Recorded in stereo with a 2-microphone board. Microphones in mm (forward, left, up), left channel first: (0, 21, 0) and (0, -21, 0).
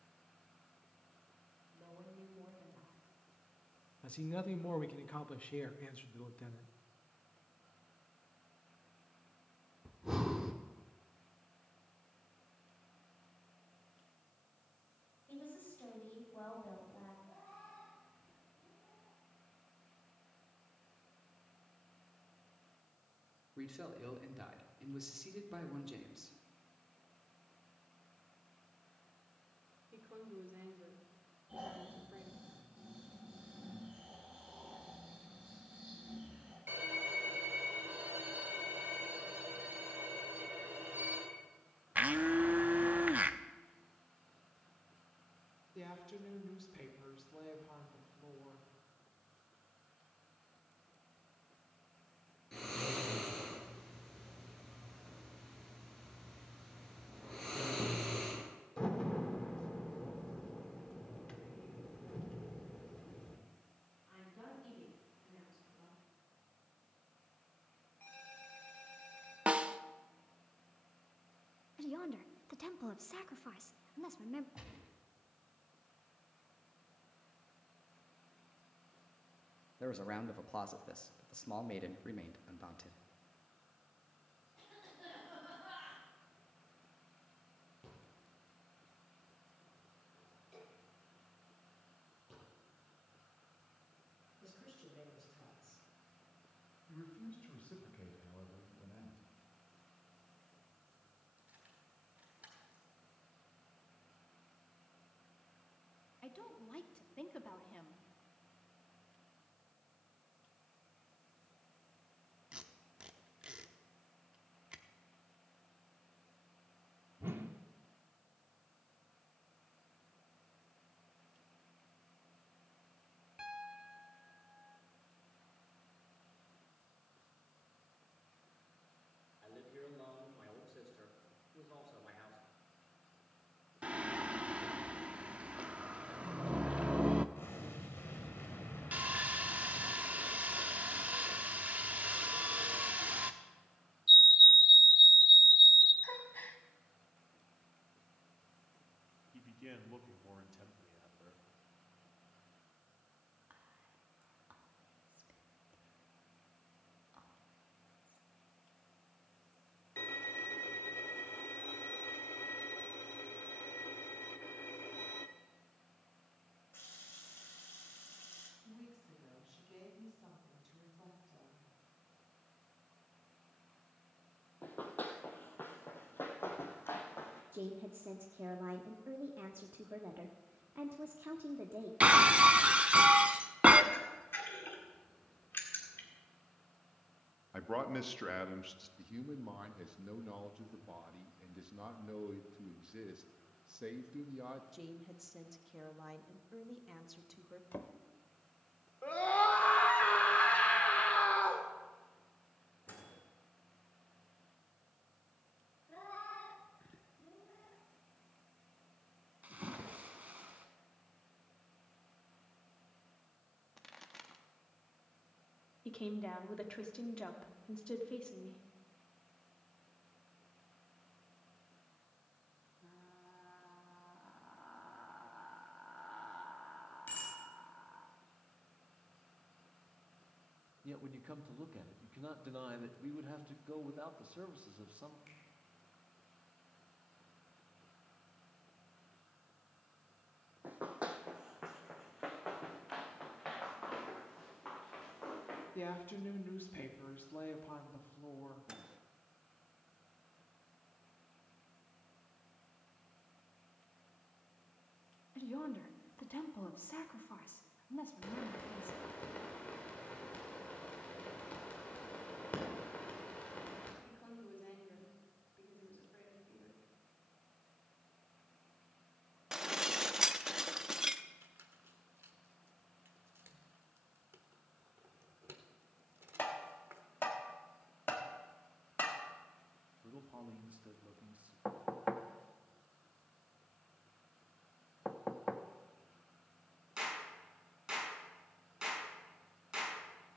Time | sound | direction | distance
1.7 | a woman speaking | 65° right (ahead or behind) | 3 m
4.0 | a man speaking | 30° left (ahead or behind) | 0.8 m
9.8 | breathing | 15° right (ahead or behind) | 1.1 m
15.3 | a woman speaking | 50° left (ahead or behind) | 5 m
17.2 | a cat meowing | 40° left (ahead or behind) | 5 m
23.6 | a man speaking | 10° right (ahead or behind) | 1.8 m
29.9 | a woman speaking | 55° right (ahead or behind) | 1.9 m
31.5 | snoring | 20° right (ahead or behind) | 9.5 m
36.7 | a violin | 60° right (ahead or behind) | 4 m
42.0 | a blender | 45° right (ahead or behind) | 0.5 m
45.8 | a woman speaking | 5° left (ahead or behind) | 2.5 m
52.5 | snoring | 10° left (ahead or behind) | 6 m
58.8 | a door slam | 25° left (ahead or behind) | 1.5 m
64.1 | a woman speaking | 5° left (ahead or behind) | 6.5 m
68.0 | a ringtone | 45° left (ahead or behind) | 4.5 m
69.5 | a snare drum | 30° right (ahead or behind) | 0.6 m
71.8 | a woman speaking | 5° left (ahead or behind) | 0.5 m
74.5 | a gunshot | 20° right (ahead or behind) | 2.5 m
79.8 | a man speaking | 20° left (ahead or behind) | 0.8 m
84.6 | a cough | 5° left (ahead or behind) | 5 m
87.8 | a rattle | 5° left (ahead or behind) | 9.5 m
94.4 | a man speaking | 5° left (ahead or behind) | 7.5 m
96.9 | a man speaking | 35° left (ahead or behind) | 3 m
101.4 | keys jangling | 40° right (ahead or behind) | 3.5 m
106.2 | a woman speaking | 25° left (ahead or behind) | 1.3 m
112.5 | tape being pulled | 25° right (ahead or behind) | 0.8 m
117.2 | a whoosh | 70° right (ahead or behind) | 0.8 m
123.4 | a piano | 15° right (ahead or behind) | 1.1 m
129.4 | a man speaking | centre (ahead or behind) | 3 m
133.8 | singing | 30° right (ahead or behind) | 0.6 m
137.3 | an explosion | 75° left (ahead or behind) | 1.6 m
138.9 | sawing | 40° right (ahead or behind) | 0.8 m
144.1 | a fire alarm | 10° right (ahead or behind) | 1.6 m
146.0 | a gasp | 55° left (ahead or behind) | 0.9 m
149.3 | a man speaking | 10° right (ahead or behind) | 1.4 m
153.5 | whispering | 40° right (ahead or behind) | 1.5 m
160.0 | a violin | 70° left (ahead or behind) | 0.7 m
166.7 | a running tap | 80° left | 2.5 m
168.6 | a woman speaking | 5° right (ahead or behind) | 5.5 m
174.6 | running footsteps | 45° left (ahead or behind) | 1.7 m
177.5 | a woman speaking | 65° right (ahead or behind) | 1.0 m
182.0 | breaking glass | 30° right (ahead or behind) | 0.8 m
183.9 | a camera shutter | 60° left (ahead or behind) | 2 m
187.5 | a man speaking | 5° left (ahead or behind) | 0.9 m
189.0 | a man speaking | 20° right (ahead or behind) | 1.1 m
194.7 | a woman speaking | 5° right (ahead or behind) | 1.1 m
197.7 | a drawer | 60° left (ahead or behind) | 0.9 m
199.0 | a scream | 40° left (ahead or behind) | 2 m
202.9 | a microwave | 50° left (ahead or behind) | 2.5 m
205.9 | a cat meowing | 40° left (ahead or behind) | 1.4 m
209.4 | a splash | 45° right (ahead or behind) | 1.6 m
213.8 | a pop | 10° left (ahead or behind) | 1.1 m
215.8 | a woman speaking | 25° left (ahead or behind) | 1.4 m
222.8 | frying | 25° left (ahead or behind) | 1.6 m
227.1 | a bicycle bell | 50° left (ahead or behind) | 4.5 m
230.8 | a man speaking | 35° right (ahead or behind) | 1.1 m
235.3 | a finger snap | 5° right (ahead or behind) | 4.5 m
240.6 | running footsteps | 45° right (ahead or behind) | 1.3 m
245.8 | a woman speaking | 55° left (ahead or behind) | 1.5 m
248.7 | a microwave | 20° right (ahead or behind) | 0.9 m
255.3 | a woman speaking | 50° left (ahead or behind) | 1.4 m
258.2 | a pop | 40° left (ahead or behind) | 2.5 m
264.0 | a woman speaking | 45° left (ahead or behind) | 4 m
269.5 | dishes clattering | 15° right (ahead or behind) | 0.6 m
271.4 | a squeak | 80° right | 1.0 m
276.4 | tapping | 55° left (ahead or behind) | 1.8 m
280.0 | a man speaking | 40° right (ahead or behind) | 1.2 m
281.6 | knocking | 10° left (ahead or behind) | 0.8 m
287.0 | a clap | 15° right (ahead or behind) | 7.5 m